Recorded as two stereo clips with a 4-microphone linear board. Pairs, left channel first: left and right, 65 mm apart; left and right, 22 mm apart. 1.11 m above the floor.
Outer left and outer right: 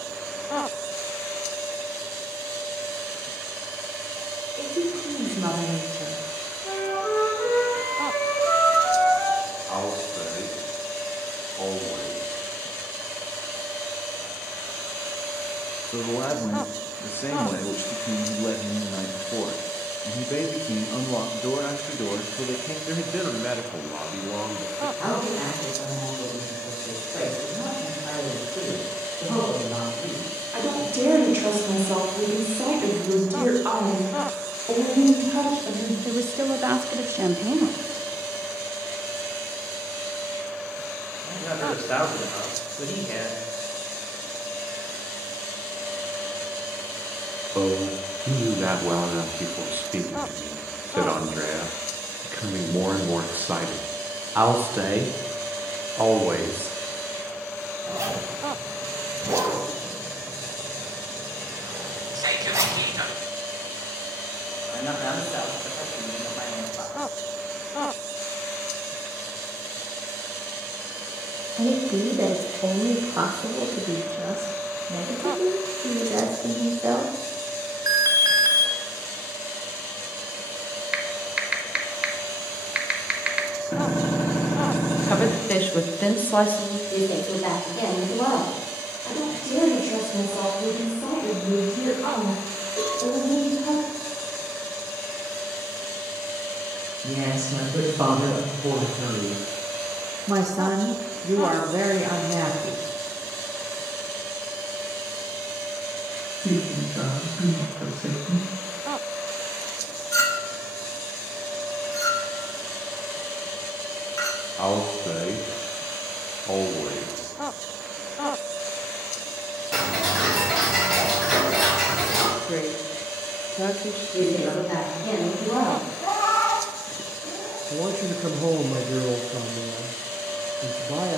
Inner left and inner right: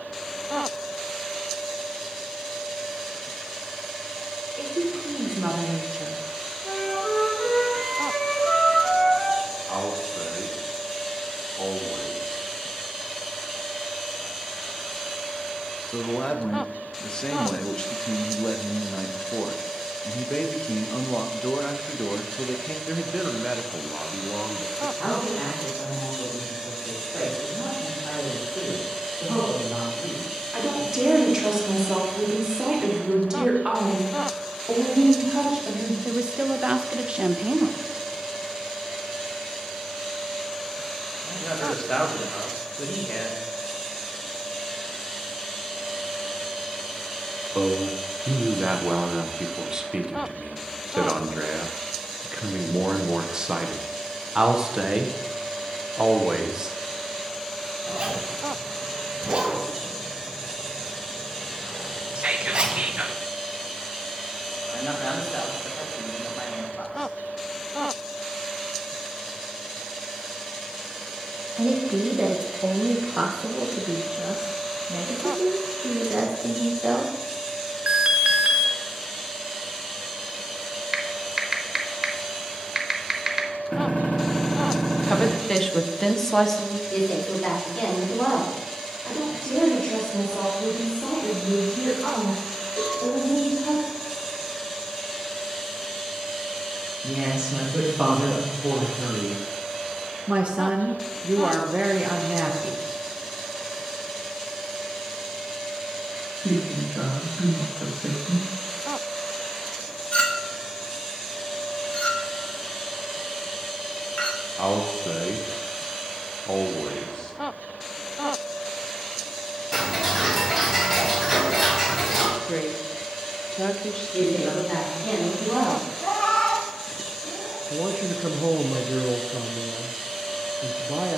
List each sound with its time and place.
4.6 s a woman speaking: 40° right (ahead or behind), 1.1 m
6.6 s a flute: 55° left (ahead or behind), 4 m
9.7 s a man speaking: 20° left (ahead or behind), 1.9 m
15.9 s a man speaking: 35° left (ahead or behind), 0.6 m
22.9 s a man speaking: 5° right (ahead or behind), 0.7 m
25.0 s a man speaking: 15° left (ahead or behind), 3.5 m
30.5 s a woman speaking: 30° right (ahead or behind), 1.8 m
36.0 s a woman speaking: 45° right (ahead or behind), 0.5 m
41.2 s a man speaking: 25° left (ahead or behind), 1.2 m
47.5 s a man speaking: 25° right (ahead or behind), 0.7 m
54.4 s a man speaking: 30° right (ahead or behind), 0.7 m
57.9 s a zipper: 50° right (ahead or behind), 1.5 m
62.1 s whispering: 70° right (ahead or behind), 0.7 m
64.7 s a man speaking: 40° left (ahead or behind), 1.6 m
71.6 s a woman speaking: 40° right (ahead or behind), 1.2 m
77.9 s an alarm: 65° right (ahead or behind), 0.7 m
80.9 s typing on a keyboard: 15° right (ahead or behind), 0.9 m
83.7 s a gunshot: 80° left, 1.8 m
85.1 s a woman speaking: 25° left (ahead or behind), 0.7 m
86.9 s a woman speaking: 70° left (ahead or behind), 1.9 m
89.0 s a woman speaking: 60° left (ahead or behind), 2.0 m
92.8 s a cowbell: 75° left (ahead or behind), 2.5 m
97.0 s a woman speaking: 55° right (ahead or behind), 1.2 m
100.3 s a woman speaking: 55° right (ahead or behind), 0.7 m
106.4 s a man speaking: 15° right (ahead or behind), 1.8 m
110.1 s a clink: 55° left (ahead or behind), 0.8 m
114.6 s a man speaking: 35° left (ahead or behind), 0.7 m
119.7 s ticking: centre (ahead or behind), 3 m
122.4 s a woman speaking: 35° left (ahead or behind), 0.7 m
124.1 s a woman speaking: 70° left (ahead or behind), 2 m
126.0 s a cat meowing: 45° left (ahead or behind), 0.6 m
127.7 s a man speaking: 35° right (ahead or behind), 0.5 m